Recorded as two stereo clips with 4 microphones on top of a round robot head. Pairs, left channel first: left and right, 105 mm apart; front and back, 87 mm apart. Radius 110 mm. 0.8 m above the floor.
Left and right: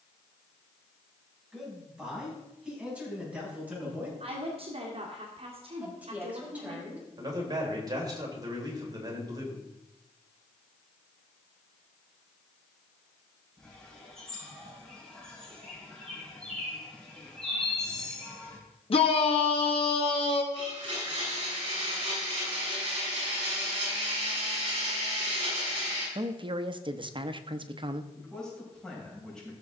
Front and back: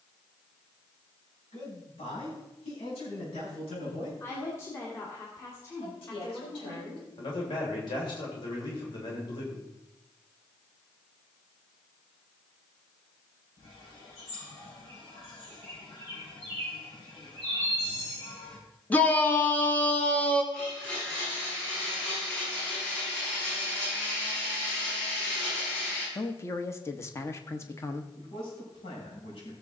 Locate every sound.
1.5 s a man speaking: 5° right, 5.5 m; by 4.1 s 15° right, 6.5 m
4.2 s a woman speaking: 65° right, 1.8 m
5.8 s a woman speaking: 15° right, 4.5 m
7.2 s a man speaking: 35° right, 3 m
13.6 s a bird: 5° left, 5 m
18.9 s a shout: 70° left, 2.5 m
20.5 s a blender: 65° right, 6.5 m
26.1 s a man speaking: 55° right, 0.9 m
28.1 s a man speaking: 10° left, 5.5 m